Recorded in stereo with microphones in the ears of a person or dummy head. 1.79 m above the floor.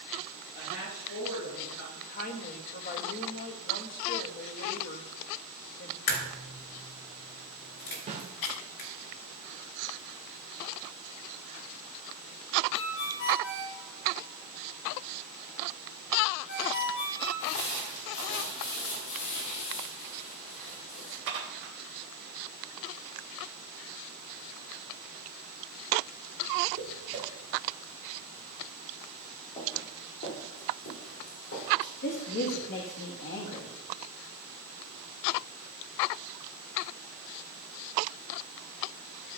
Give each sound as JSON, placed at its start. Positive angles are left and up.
{"t": 0.5, "sound": "a woman speaking", "side_deg": 35, "distance_m": 3.0}
{"t": 1.9, "sound": "a woman speaking", "side_deg": 35, "distance_m": 0.7}
{"t": 6.1, "sound": "a crack", "side_deg": 65, "distance_m": 3.0}
{"t": 8.1, "sound": "a snare drum", "side_deg": -35, "distance_m": 2.0}
{"t": 12.7, "sound": "a ringtone", "side_deg": 70, "distance_m": 4.0}
{"t": 17.4, "sound": "footsteps", "side_deg": 45, "distance_m": 3.5}
{"t": 21.3, "sound": "dishes clattering", "side_deg": -50, "distance_m": 1.3}
{"t": 26.8, "sound": "footsteps", "side_deg": -30, "distance_m": 3.5}
{"t": 32.0, "sound": "a woman speaking", "side_deg": 50, "distance_m": 1.0}